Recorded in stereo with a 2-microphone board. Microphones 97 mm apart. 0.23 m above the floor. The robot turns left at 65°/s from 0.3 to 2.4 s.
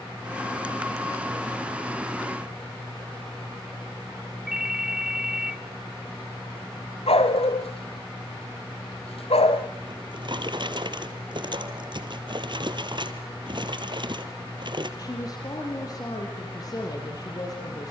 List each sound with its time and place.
4.5 s a ringtone: 5° right (ahead or behind), 1.0 m
7.1 s a dog barking: 85° left, 1.6 m
9.9 s a drawer: 55° right (ahead or behind), 1.9 m
15.0 s a woman speaking: 40° left (ahead or behind), 6 m